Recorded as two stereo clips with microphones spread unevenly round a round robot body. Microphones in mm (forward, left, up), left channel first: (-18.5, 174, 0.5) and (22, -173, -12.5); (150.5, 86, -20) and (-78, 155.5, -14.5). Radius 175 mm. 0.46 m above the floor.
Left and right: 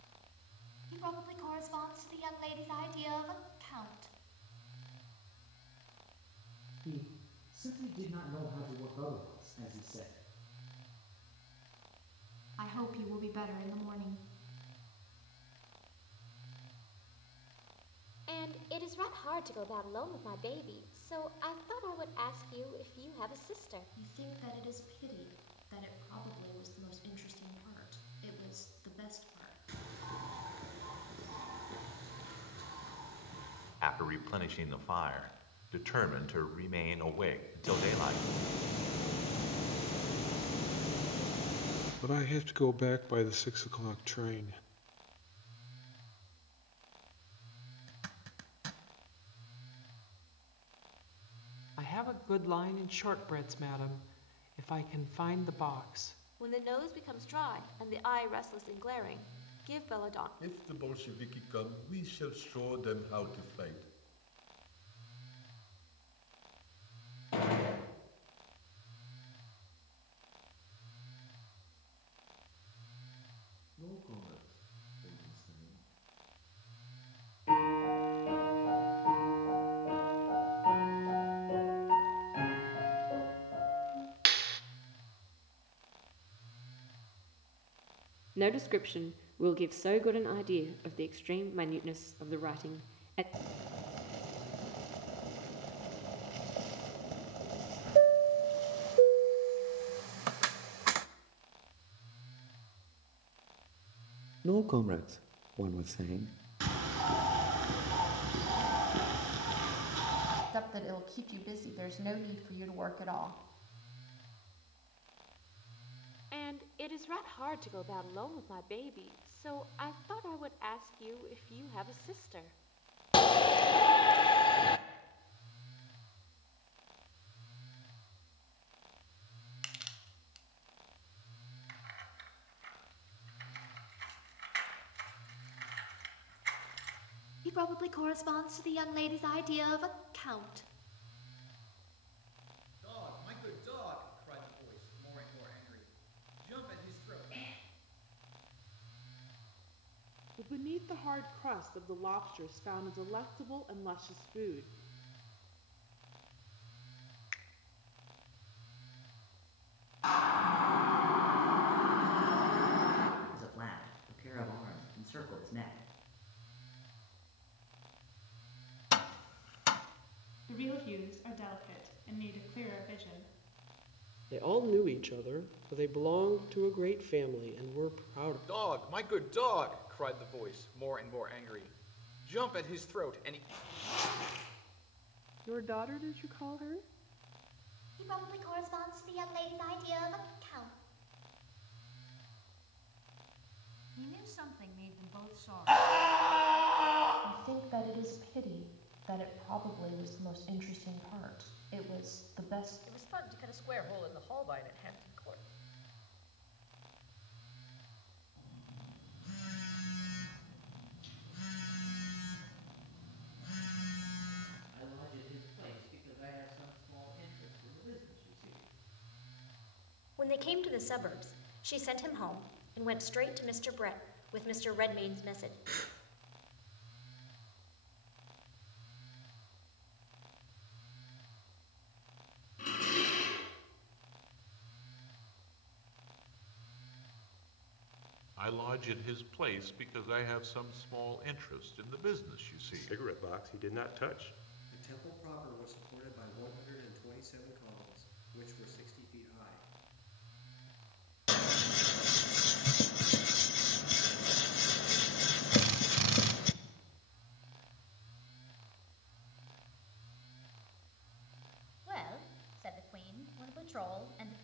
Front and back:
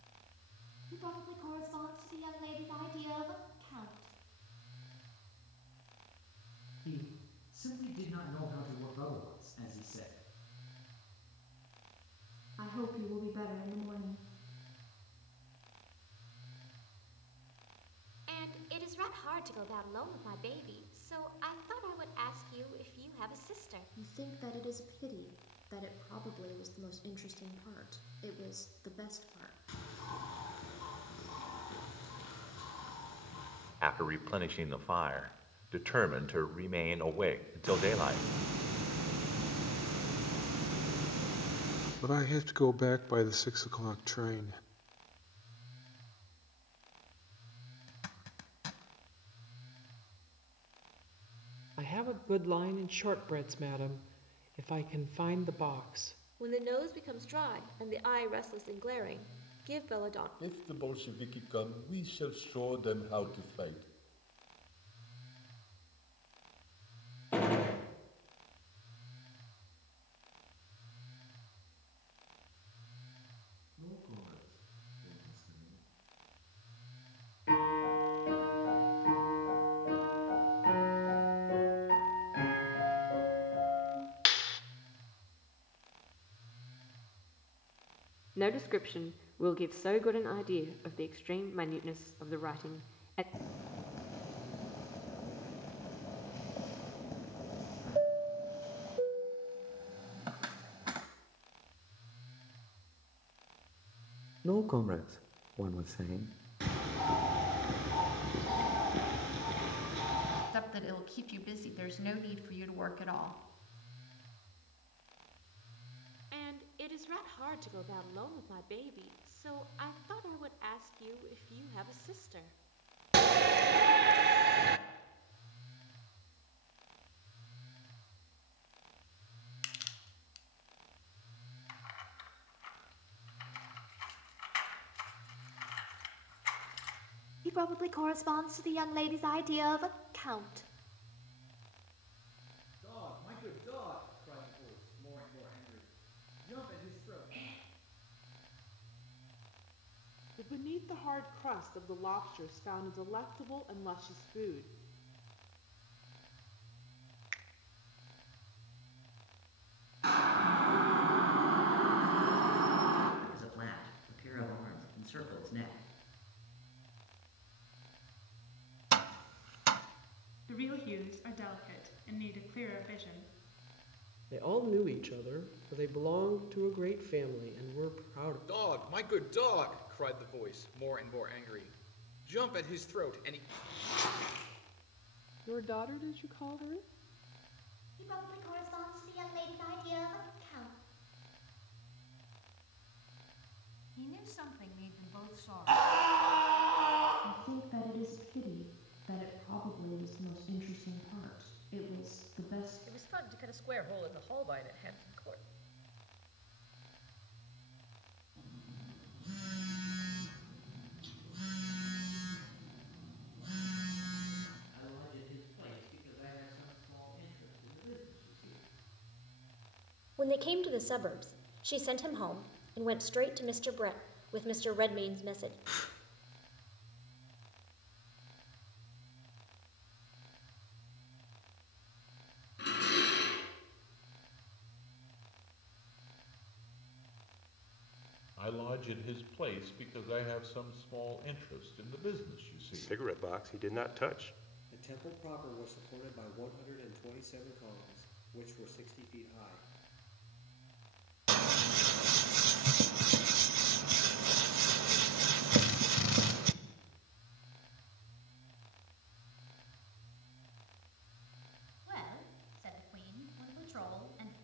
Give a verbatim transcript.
He probably corresponds to the young lady's idea of a count. He simply did not know how to work otherwise, as you say. I hope you will be better in the morning. And it is rather hard to go about alone with my baby, so I thought I would ask you if you have a sister. You think that it is a pity that it probably was the most interesting part. It was the best part. After replenishing the fire, determined to remain awake until daylight. But I have to go back by the six o'clock train. I have a good line in shortbreads, madam, if I can find the box. When the nose becomes dry and the eye restless and glaring, give belladonna. If the Bolsheviki come, we shall show them how to fight. No comment, Bonus. No description will give so good an idea of the extreme minuteness of the writing at No, comrades, one was saying. Except that it'll keep you busy. There's no need for you to work at all. And it is rather hard to go about alone with my baby, so I thought I would ask you if you have a sister. He probably corresponds to the young lady's idea of a count. Dog, my good dog, cried the voice, more and more angry. Jump at his throat. But beneath the hard crust of the lobsters found a delectable and luscious food. Was a flash, a pair of arms encircled its neck. The real hues are delicate and need a clearer vision. They all knew each other, for they belonged to a great family and were proud of it. Dog, my good dog, cried the voice, more and more angry. Jump at his throat and he... Your daughter, did you call her? He probably corresponds to the young lady's idea of a count. He knew something made them both sorry. I think that it is a pity that it probably was the most interesting part. It was the best. It was fun to cut a square hole in the hall vine at Hampton Court. I wanted his place because I have some small interest in the business, you see. When they came to the suburbs, she sent him home and went straight to Mister Brett with Mister Redmayne's message. I lodge in his place because I have some small interest in the business, you see. The cigarette box he did not touch. The temple proper was supported by one hundred twenty-seven columns, which were sixty feet high. Well, said the Queen, when the patrol and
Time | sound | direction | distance
0.9 | a woman speaking | 120° right | 4 m
6.8 | a man speaking | 5° right | 5.5 m
12.6 | a woman speaking | 115° right | 5 m
18.3 | a woman speaking | 175° left | 1.7 m
24.0 | a woman speaking | 60° left | 5.5 m
29.7 | a bird | 20° right | 5.5 m
33.8 | a man speaking | 80° left | 1.9 m
37.6 | a hiss | 170° left | 6.5 m
42.0 | a man speaking | 40° left | 0.8 m
47.9 | a zipper | 30° right | 1.1 m
51.8 | a woman speaking | 110° left | 1.3 m
56.4 | a woman speaking | 120° left | 1.5 m
60.4 | a man speaking | 50° left | 2.5 m
67.3 | a gunshot | 65° left | 9.5 m
73.8 | a man speaking | 175° left | 7.5 m
77.5 | a piano | 25° left | 9.5 m
84.2 | a clap | 30° right | 0.7 m
88.4 | a woman speaking | 90° right | 0.7 m
93.3 | boiling | 95° right | 3 m
98.0 | a chime | 120° right | 0.7 m
104.4 | a man speaking | 120° right | 0.7 m
106.6 | a bird | 135° right | 4 m
110.5 | a woman speaking | 5° right | 3 m
116.3 | a woman speaking | 175° right | 1.1 m
123.1 | a shout | 170° left | 0.9 m
129.6 | crushing | 5° left | 1.9 m
131.7 | keys jangling | 25° right | 2.5 m
137.4 | a woman speaking | 90° left | 1.5 m
142.8 | a man speaking | 100° right | 7 m
147.3 | whispering | 175° right | 9 m
150.4 | a woman speaking | 40° right | 1.0 m
157.3 | a finger snap | 145° left | 1.0 m
160.0 | a siren | 120° left | 7 m
163.2 | a man speaking | 15° left | 8 m
168.9 | tapping | 150° left | 0.8 m
170.5 | a woman speaking | 25° left | 4.5 m
174.3 | a woman speaking | 145° right | 1.2 m
178.5 | a man speaking | 10° left | 1.7 m
183.5 | a zipper | 25° left | 7.5 m
185.5 | a woman speaking | 20° right | 0.8 m
188.0 | a woman speaking | 70° right | 2.5 m
194.0 | a woman speaking | 40° right | 2.5 m
195.7 | a scream | 170° right | 4 m
197.2 | a woman speaking | 80° right | 2.5 m
202.9 | a woman speaking | 125° left | 2 m
208.4 | a phone buzzing | 95° left | 9.5 m
214.7 | a man speaking | 40° right | 7 m
220.2 | a woman speaking | 95° left | 2.5 m
225.7 | breathing | 20° right | 1.5 m
232.6 | dishes clattering | 25° left | 4 m
238.4 | a man speaking | 80° right | 1.4 m
242.7 | a man speaking | 70° left | 1.6 m
244.7 | a man speaking | 45° left | 7 m
251.3 | scissors | 155° left | 0.7 m
255.5 | a drill | 60° right | 2 m
261.9 | a woman speaking | 170° right | 3 m